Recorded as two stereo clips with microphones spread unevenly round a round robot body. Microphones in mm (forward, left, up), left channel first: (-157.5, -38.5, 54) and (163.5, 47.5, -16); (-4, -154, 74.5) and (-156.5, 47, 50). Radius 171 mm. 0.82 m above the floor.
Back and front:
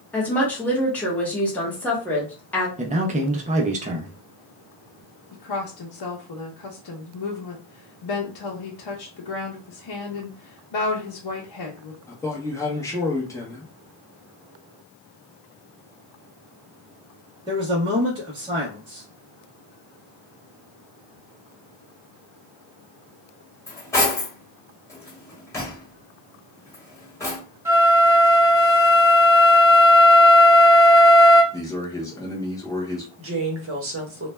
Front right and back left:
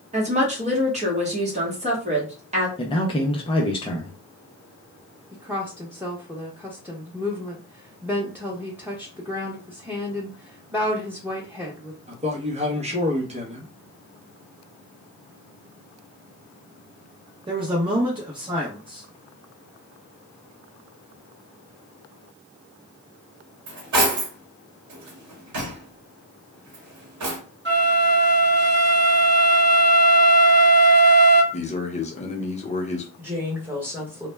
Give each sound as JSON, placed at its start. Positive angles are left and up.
{"t": 0.1, "sound": "a woman speaking", "azimuth_deg": 95, "distance_m": 1.1}
{"t": 2.8, "sound": "a man speaking", "azimuth_deg": 10, "distance_m": 0.5}
{"t": 5.3, "sound": "a woman speaking", "azimuth_deg": -155, "distance_m": 0.7}
{"t": 12.1, "sound": "a man speaking", "azimuth_deg": 100, "distance_m": 0.8}
{"t": 17.5, "sound": "a man speaking", "azimuth_deg": 70, "distance_m": 0.7}
{"t": 23.7, "sound": "cutlery clinking", "azimuth_deg": 115, "distance_m": 1.1}
{"t": 27.6, "sound": "a flute", "azimuth_deg": 90, "distance_m": 0.9}
{"t": 31.5, "sound": "a man speaking", "azimuth_deg": -70, "distance_m": 0.9}
{"t": 33.2, "sound": "a woman speaking", "azimuth_deg": 50, "distance_m": 1.0}